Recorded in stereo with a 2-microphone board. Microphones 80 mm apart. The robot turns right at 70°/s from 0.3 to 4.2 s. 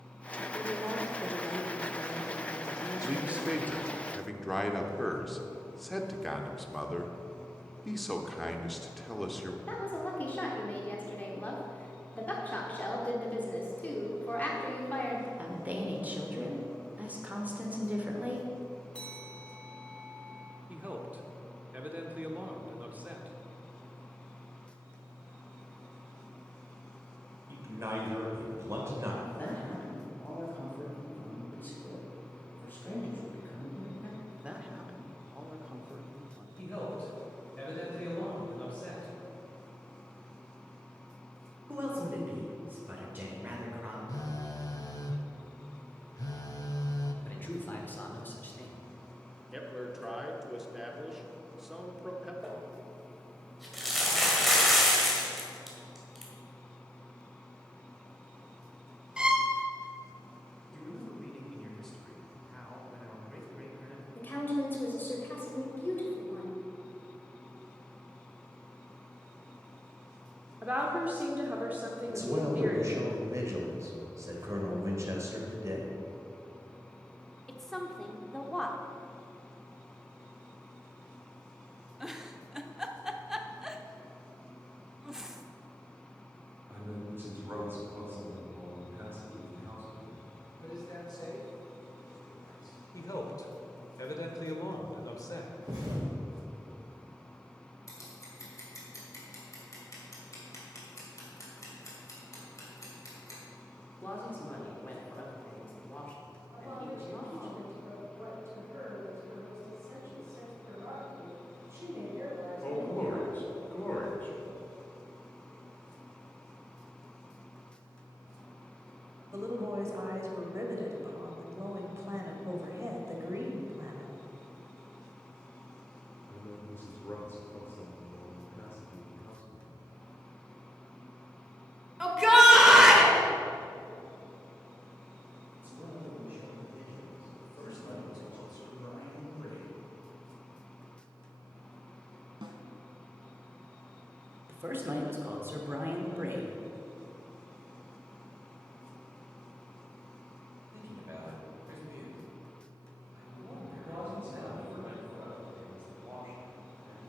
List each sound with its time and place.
0.5 s a woman speaking: 70° right, 1.1 m; by 4.0 s 175° left, 1.1 m
3.0 s a man speaking: 20° right (ahead or behind), 0.7 m; by 9.6 s centre (ahead or behind), 0.7 m
9.7 s a woman speaking: 20° left (ahead or behind), 1.1 m
15.4 s a woman speaking: 20° right (ahead or behind), 1.2 m
18.9 s a bell: 15° left (ahead or behind), 2 m
20.7 s a man speaking: 20° right (ahead or behind), 0.9 m
27.5 s a man speaking: 35° right (ahead or behind), 2 m
29.2 s a man speaking: 25° left (ahead or behind), 3 m
34.3 s a man speaking: 15° right (ahead or behind), 0.8 m
36.6 s a man speaking: 20° left (ahead or behind), 2.5 m
41.7 s a man speaking: 25° right (ahead or behind), 1.3 m
44.1 s a phone buzzing: 50° left (ahead or behind), 0.7 m
47.2 s a man speaking: 25° left (ahead or behind), 1.2 m
49.5 s a man speaking: 5° right (ahead or behind), 0.9 m
52.4 s crumpling: centre (ahead or behind), 1.9 m
59.2 s a violin: 10° right (ahead or behind), 0.9 m
60.7 s a man speaking: 5° left (ahead or behind), 1.8 m
64.2 s a woman speaking: 25° left (ahead or behind), 1.9 m
70.6 s a woman speaking: 25° right (ahead or behind), 0.8 m
72.1 s a man speaking: 40° right (ahead or behind), 1.7 m
77.5 s a woman speaking: 5° left (ahead or behind), 0.8 m
82.0 s a giggle: 10° right (ahead or behind), 0.6 m
86.7 s a man speaking: 30° right (ahead or behind), 3 m
90.6 s a man speaking: 60° left (ahead or behind), 3 m
92.9 s a man speaking: 45° left (ahead or behind), 1.1 m
95.6 s a thud: 50° right (ahead or behind), 3.5 m
97.9 s scissors: 45° left (ahead or behind), 2.5 m
104.0 s a woman speaking: 25° left (ahead or behind), 1.3 m
106.5 s a woman speaking: 35° right (ahead or behind), 3.5 m
112.6 s a man speaking: 25° left (ahead or behind), 1.8 m
119.3 s a woman speaking: 40° right (ahead or behind), 1.6 m
126.3 s a man speaking: 30° left (ahead or behind), 0.9 m
132.0 s a shout: 10° right (ahead or behind), 1.6 m
135.6 s a man speaking: 25° right (ahead or behind), 3.5 m
137.4 s a man speaking: 55° left (ahead or behind), 2 m
142.4 s a snare drum: 80° right, 0.9 m
144.5 s a man speaking: 30° right (ahead or behind), 1.2 m
150.7 s a man speaking: 35° right (ahead or behind), 2.5 m
153.8 s a woman speaking: 30° right (ahead or behind), 1.7 m